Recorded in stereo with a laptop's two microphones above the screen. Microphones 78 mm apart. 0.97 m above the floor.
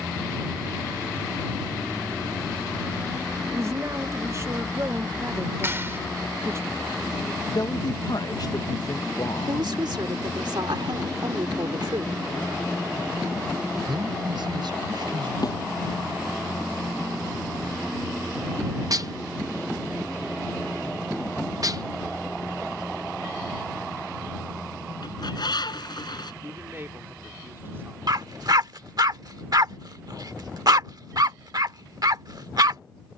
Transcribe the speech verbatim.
Is now we shall go have it done. That would be parts that you think wrong. Those who asserted that they saw a head only told the truth. Then he says prisoners. Even Mabel had refused to come.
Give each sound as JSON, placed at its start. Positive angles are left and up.
{"t": 3.5, "sound": "a woman speaking", "side_deg": -35}
{"t": 5.6, "sound": "a clap", "side_deg": -35}
{"t": 7.5, "sound": "a man speaking", "side_deg": 55}
{"t": 9.5, "sound": "a woman speaking", "side_deg": -70}
{"t": 13.9, "sound": "a man speaking", "side_deg": -70}
{"t": 15.4, "sound": "a snare drum", "side_deg": 60}
{"t": 18.9, "sound": "dishes clattering", "side_deg": -50}
{"t": 25.0, "sound": "a bird", "side_deg": 60}
{"t": 26.4, "sound": "a woman speaking", "side_deg": -30}
{"t": 28.1, "sound": "a dog barking", "side_deg": -55}